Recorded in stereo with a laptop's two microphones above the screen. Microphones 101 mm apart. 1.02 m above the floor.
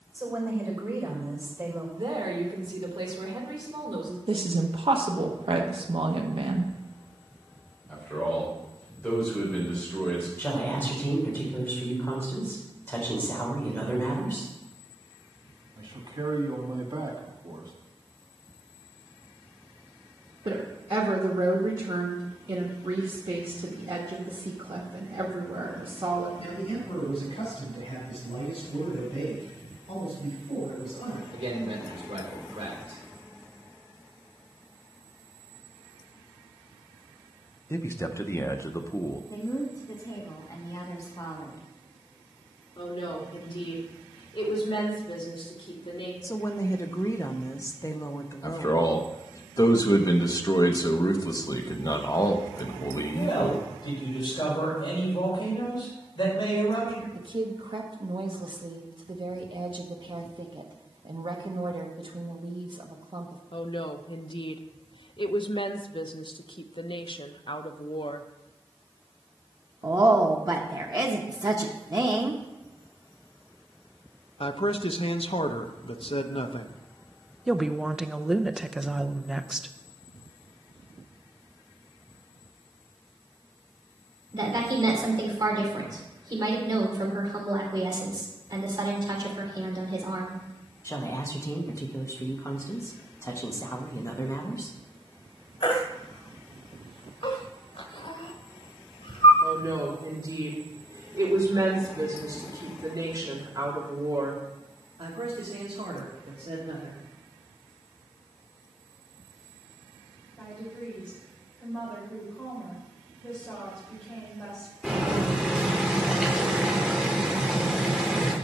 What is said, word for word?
So when they had agreed on this, they wrote, "There you can see the place where Henry Smallnose..." "This is impossible," cried the small young man. "After all, those who had been destroyed..." "Shall I ascertain particulars for you, Constance, touching salary and other matters?" "I shall carry you on my back, of course." But ever the road returned in a brief space to the edge of the sea cliff, and everywhere it was solid. And the Emperor was accustomed to have his lightest load obeyed, almost before it was honored. Again he meant his rifle cracked. Dippy stepped to the edge of the pool. They moved to the table, and the others followed. Oh no, indeed. It was men's business to keep the name. So when they had agreed on this, they lowered the rope. After all, those who had been destroyed so ruthlessly could not all have been wholly evil. Well, did you discover any volcanoes that may erupt? The kid crept noiselessly to the very edge of the pear thicket and reconnoitered between the leaves of a clump of... Oh no, indeed. It was men's business to keep the nation out of war. Oh, but there isn't such a thing. I pressed his hands harder, but said nothing. You'll be wanting a lunatic asylum next. That Becky meant something far different. He might have known from her humble acquiescence and the sudden touch of her hand on his arm. Shall I ascertain particulars for you, Constance, touching salary and other matters? Oh no, indeed. It was men's business to keep the nation out of war. I pressed his hands harder, but said nothing. By degrees, the mother grew calmer. His sobs became less...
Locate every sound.
0.1 s a woman speaking: 25° right (ahead or behind), 5 m
2.0 s a woman speaking: 55° right (ahead or behind), 2.5 m
4.3 s a woman speaking: 65° right (ahead or behind), 0.9 m
7.9 s a man speaking: 15° left (ahead or behind), 4.5 m
10.4 s a woman speaking: 20° left (ahead or behind), 4 m
15.8 s a man speaking: 50° right (ahead or behind), 1.7 m
20.4 s a woman speaking: 60° right (ahead or behind), 1.2 m
26.4 s a man speaking: 70° left (ahead or behind), 5 m
31.3 s a man speaking: 85° right, 2.5 m
37.7 s a man speaking: 25° left (ahead or behind), 0.6 m
39.3 s a woman speaking: 35° left (ahead or behind), 2.0 m
42.8 s a woman speaking: 60° left (ahead or behind), 3 m
46.2 s a woman speaking: 30° left (ahead or behind), 0.9 m
48.4 s a man speaking: 40° left (ahead or behind), 1.2 m
53.1 s a man speaking: 50° left (ahead or behind), 4.5 m
57.1 s a woman speaking: 55° right (ahead or behind), 1.2 m
63.5 s a woman speaking: 55° left (ahead or behind), 0.6 m
69.8 s a woman speaking: 40° right (ahead or behind), 0.7 m
74.4 s a man speaking: 65° left (ahead or behind), 0.7 m
77.5 s a woman speaking: 5° right (ahead or behind), 0.5 m
84.3 s a woman speaking: 45° right (ahead or behind), 2.5 m
90.8 s a woman speaking: 30° left (ahead or behind), 1.4 m
95.6 s a baby crying: 75° left (ahead or behind), 1.6 m
99.4 s a woman speaking: 40° right (ahead or behind), 3 m
105.0 s a man speaking: 75° right (ahead or behind), 2 m
110.4 s a woman speaking: 15° left (ahead or behind), 4 m
114.8 s boiling: 10° right (ahead or behind), 2 m